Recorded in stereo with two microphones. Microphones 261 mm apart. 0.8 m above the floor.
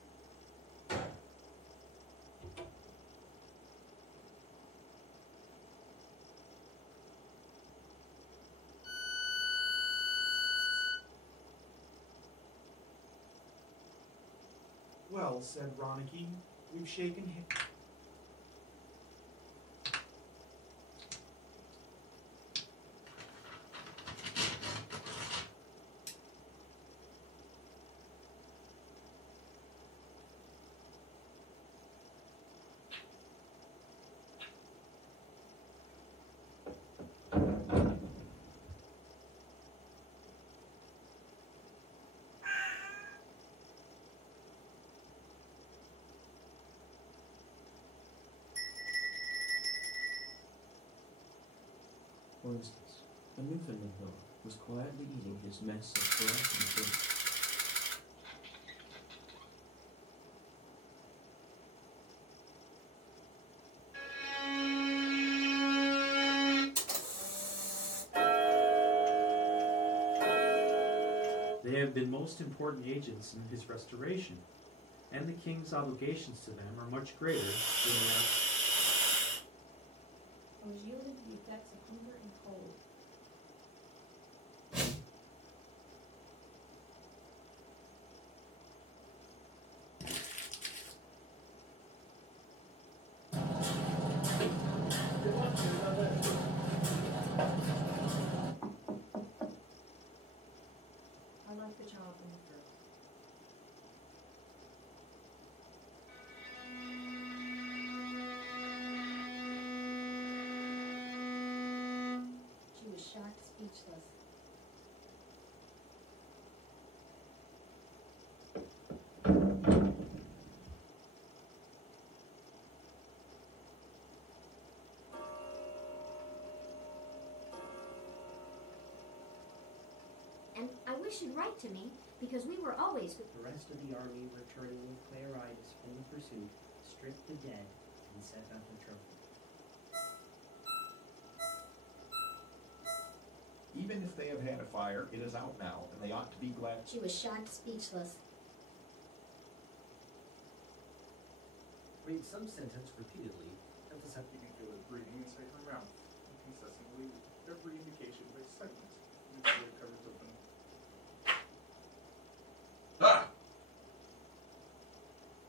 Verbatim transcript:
Well, said Ronicky, we've shaken hands. For instance, a Newfoundland dog was quietly eating his mess of grass and fish. They have been most important agents in his restoration, and the king's obligations to them are much greater than they are. I was yielding to the effects of hunger and cold. I like the child from the first. Shocked, speechless. And I wish you'd write to me, because we were always good. The rest of the army, returning with Clearidas from the pursuit, stripped the dead and set out the trophy. Even if they have had a fire, it is out now, and they ought to be glad. She was shocked, speechless. Read some sentence repeatedly, emphasizing particular breathing inside her mouth, incessantly, with every indication of excitement, until it covers open. Ah!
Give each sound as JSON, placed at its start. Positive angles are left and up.
{"t": 0.9, "sound": "a gunshot", "side_deg": 20, "distance_m": 1.0}
{"t": 2.4, "sound": "a cupboard door", "side_deg": 0, "distance_m": 1.3}
{"t": 8.8, "sound": "a violin", "side_deg": 0, "distance_m": 1.3}
{"t": 15.1, "sound": "a man speaking", "side_deg": -25, "distance_m": 1.6}
{"t": 17.5, "sound": "a pop", "side_deg": -45, "distance_m": 0.9}
{"t": 23.1, "sound": "tearing paper", "side_deg": 65, "distance_m": 0.8}
{"t": 26.1, "sound": "cutlery clinking", "side_deg": 25, "distance_m": 0.9}
{"t": 32.9, "sound": "a whoosh", "side_deg": 20, "distance_m": 0.7}
{"t": 36.7, "sound": "a thud", "side_deg": -20, "distance_m": 1.4}
{"t": 42.4, "sound": "a cat meowing", "side_deg": -55, "distance_m": 1.2}
{"t": 48.5, "sound": "a bell", "side_deg": -50, "distance_m": 1.8}
{"t": 52.4, "sound": "a man speaking", "side_deg": 20, "distance_m": 0.7}
{"t": 56.0, "sound": "a camera shutter", "side_deg": -50, "distance_m": 0.6}
{"t": 58.2, "sound": "a squeak", "side_deg": 5, "distance_m": 1.2}
{"t": 63.9, "sound": "a violin", "side_deg": -50, "distance_m": 1.2}
{"t": 66.8, "sound": "a camera shutter", "side_deg": -15, "distance_m": 1.4}
{"t": 68.1, "sound": "ticking", "side_deg": -30, "distance_m": 1.0}
{"t": 71.6, "sound": "a man speaking", "side_deg": 45, "distance_m": 0.5}
{"t": 77.3, "sound": "a hiss", "side_deg": -50, "distance_m": 0.8}
{"t": 80.6, "sound": "a woman speaking", "side_deg": -30, "distance_m": 1.2}
{"t": 84.7, "sound": "a whoosh", "side_deg": -5, "distance_m": 0.7}
{"t": 90.0, "sound": "crumpling", "side_deg": 30, "distance_m": 0.5}
{"t": 93.3, "sound": "hammering", "side_deg": -5, "distance_m": 1.4}
{"t": 98.6, "sound": "knocking", "side_deg": 5, "distance_m": 0.6}
{"t": 101.5, "sound": "a woman speaking", "side_deg": -50, "distance_m": 1.4}
{"t": 106.1, "sound": "a violin", "side_deg": 35, "distance_m": 1.0}
{"t": 112.7, "sound": "a woman speaking", "side_deg": -20, "distance_m": 2.0}
{"t": 118.5, "sound": "a thud", "side_deg": -60, "distance_m": 0.9}
{"t": 125.1, "sound": "ticking", "side_deg": 15, "distance_m": 0.8}
{"t": 130.6, "sound": "a woman speaking", "side_deg": 40, "distance_m": 0.7}
{"t": 133.3, "sound": "a man speaking", "side_deg": -35, "distance_m": 1.0}
{"t": 139.9, "sound": "a ringtone", "side_deg": -35, "distance_m": 1.3}
{"t": 143.7, "sound": "a man speaking", "side_deg": 10, "distance_m": 0.9}
{"t": 146.9, "sound": "a woman speaking", "side_deg": -55, "distance_m": 1.4}
{"t": 152.0, "sound": "a man speaking", "side_deg": -25, "distance_m": 1.8}
{"t": 154.3, "sound": "a man speaking", "side_deg": -20, "distance_m": 1.3}
{"t": 159.4, "sound": "a whoosh", "side_deg": -20, "distance_m": 0.5}
{"t": 163.0, "sound": "a shout", "side_deg": -60, "distance_m": 1.1}